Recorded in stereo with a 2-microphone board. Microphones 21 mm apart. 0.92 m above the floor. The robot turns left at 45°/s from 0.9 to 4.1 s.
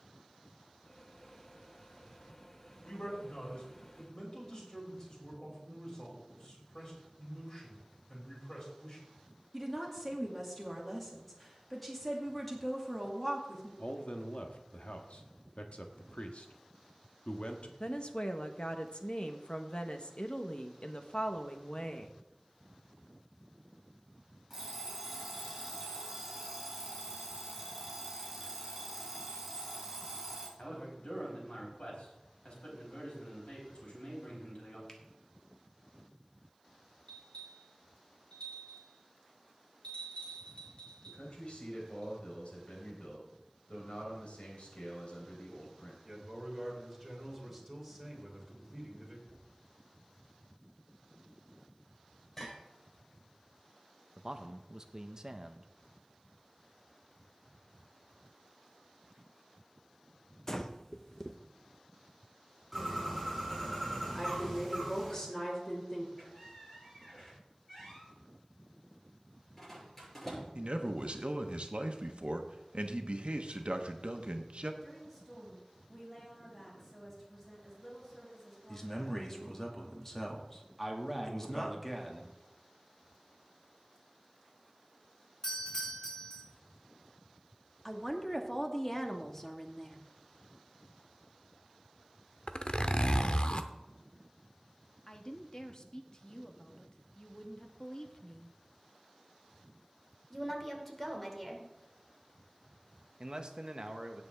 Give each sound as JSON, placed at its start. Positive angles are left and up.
{"t": 2.8, "sound": "a man speaking", "side_deg": 80, "distance_m": 5.5}
{"t": 9.5, "sound": "a woman speaking", "side_deg": 5, "distance_m": 2.0}
{"t": 13.8, "sound": "a man speaking", "side_deg": 75, "distance_m": 1.4}
{"t": 17.8, "sound": "a woman speaking", "side_deg": 50, "distance_m": 1.0}
{"t": 24.5, "sound": "an alarm clock", "side_deg": -5, "distance_m": 4.5}
{"t": 30.6, "sound": "a man speaking", "side_deg": 65, "distance_m": 5.0}
{"t": 34.9, "sound": "a finger snap", "side_deg": 25, "distance_m": 1.7}
{"t": 37.1, "sound": "a bell", "side_deg": 70, "distance_m": 5.0}
{"t": 41.0, "sound": "a man speaking", "side_deg": 65, "distance_m": 4.0}
{"t": 46.0, "sound": "a man speaking", "side_deg": 0, "distance_m": 3.5}
{"t": 49.3, "sound": "knocking", "side_deg": 20, "distance_m": 3.0}
{"t": 54.2, "sound": "a man speaking", "side_deg": -30, "distance_m": 0.7}
{"t": 60.5, "sound": "breathing", "side_deg": 20, "distance_m": 0.7}
{"t": 62.7, "sound": "a bird", "side_deg": 5, "distance_m": 6.5}
{"t": 64.2, "sound": "a woman speaking", "side_deg": 30, "distance_m": 4.5}
{"t": 66.2, "sound": "a squeak", "side_deg": 15, "distance_m": 6.5}
{"t": 70.5, "sound": "a man speaking", "side_deg": -65, "distance_m": 1.2}
{"t": 74.8, "sound": "a woman speaking", "side_deg": 15, "distance_m": 6.5}
{"t": 78.7, "sound": "a man speaking", "side_deg": 20, "distance_m": 2.0}
{"t": 80.8, "sound": "a man speaking", "side_deg": 0, "distance_m": 2.0}
{"t": 85.4, "sound": "a doorbell", "side_deg": 25, "distance_m": 4.0}
{"t": 87.8, "sound": "a woman speaking", "side_deg": 15, "distance_m": 1.4}
{"t": 92.5, "sound": "a zipper", "side_deg": 50, "distance_m": 0.7}
{"t": 95.1, "sound": "a woman speaking", "side_deg": 35, "distance_m": 1.2}
{"t": 100.3, "sound": "a woman speaking", "side_deg": 10, "distance_m": 2.5}
{"t": 103.2, "sound": "a man speaking", "side_deg": -40, "distance_m": 1.2}